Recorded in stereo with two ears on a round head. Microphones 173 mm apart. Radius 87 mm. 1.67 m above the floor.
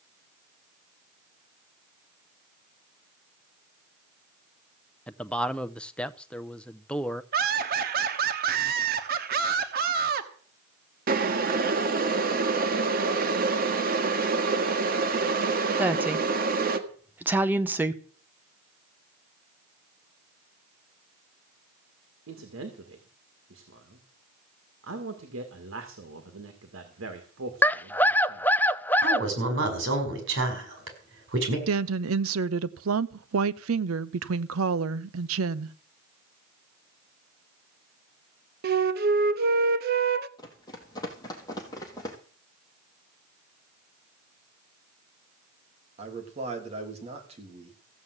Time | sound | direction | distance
5.1 | a man speaking | 5° left (ahead or behind) | 0.6 m
7.3 | laughter | 50° right (ahead or behind) | 1.0 m
11.1 | boiling | 50° right (ahead or behind) | 1.5 m
15.8 | a woman speaking | 10° right (ahead or behind) | 0.9 m
22.3 | a man speaking | 80° right | 2 m
27.6 | a scream | 10° left (ahead or behind) | 0.6 m
29.0 | a woman speaking | 70° right (ahead or behind) | 5 m
31.7 | a woman speaking | 80° right | 0.7 m
38.6 | a flute | 55° right (ahead or behind) | 0.8 m
40.4 | running footsteps | 20° left (ahead or behind) | 3 m
46.0 | a man speaking | 35° right (ahead or behind) | 3.5 m